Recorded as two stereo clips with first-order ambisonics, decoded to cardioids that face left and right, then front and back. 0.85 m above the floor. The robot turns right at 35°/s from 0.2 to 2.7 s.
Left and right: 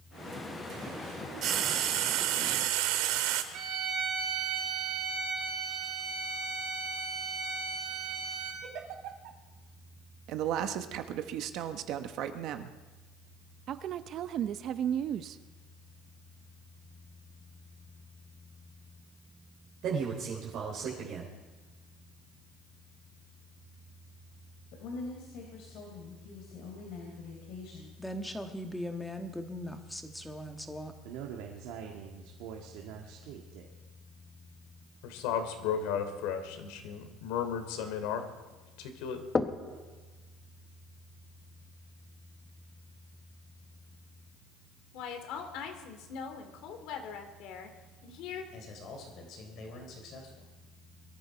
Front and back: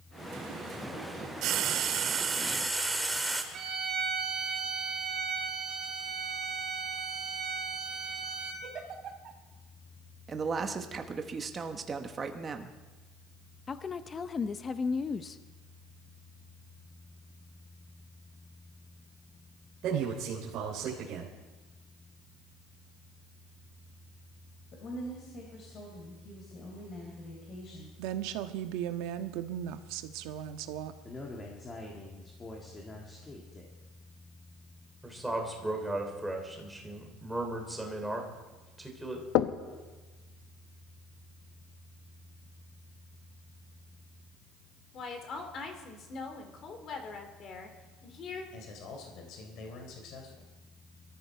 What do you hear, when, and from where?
1.4 s frying: 140° right, 1.3 m; by 3.4 s 95° right, 1.3 m
3.5 s a violin: 130° right, 3.5 m
8.6 s a giggle: 125° right, 2.5 m
10.3 s a woman speaking: 115° right, 1.2 m
13.7 s a woman speaking: 60° right, 0.5 m
19.8 s a man speaking: 135° right, 3 m
24.7 s a woman speaking: 55° left, 3.5 m
28.0 s a woman speaking: 175° left, 1.2 m
31.0 s a man speaking: 75° right, 1.9 m
35.0 s a man speaking: 95° left, 2.5 m
39.4 s knocking: 15° left, 0.8 m
44.9 s a woman speaking: 55° left, 2.5 m
48.5 s a man speaking: 40° left, 3 m